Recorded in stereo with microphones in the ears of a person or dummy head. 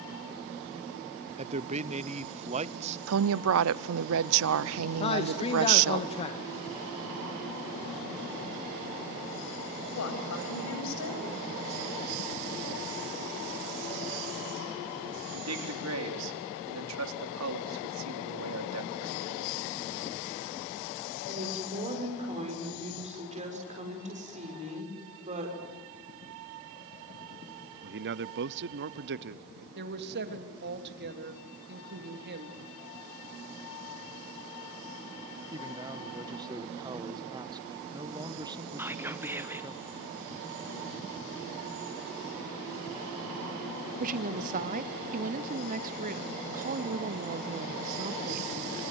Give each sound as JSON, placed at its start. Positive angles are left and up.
{"t": 1.4, "sound": "a man speaking", "side_deg": -35, "distance_m": 0.8}
{"t": 3.1, "sound": "a woman speaking", "side_deg": -70, "distance_m": 0.7}
{"t": 5.0, "sound": "a man speaking", "side_deg": 35, "distance_m": 1.8}
{"t": 9.9, "sound": "a woman speaking", "side_deg": 75, "distance_m": 8.0}
{"t": 15.3, "sound": "a man speaking", "side_deg": -80, "distance_m": 4.0}
{"t": 21.3, "sound": "a woman speaking", "side_deg": -35, "distance_m": 6.0}
{"t": 27.8, "sound": "a man speaking", "side_deg": -55, "distance_m": 0.7}
{"t": 29.8, "sound": "a woman speaking", "side_deg": -60, "distance_m": 3.0}
{"t": 35.5, "sound": "a man speaking", "side_deg": -20, "distance_m": 1.5}
{"t": 38.8, "sound": "whispering", "side_deg": -5, "distance_m": 0.7}
{"t": 44.0, "sound": "a woman speaking", "side_deg": -40, "distance_m": 0.8}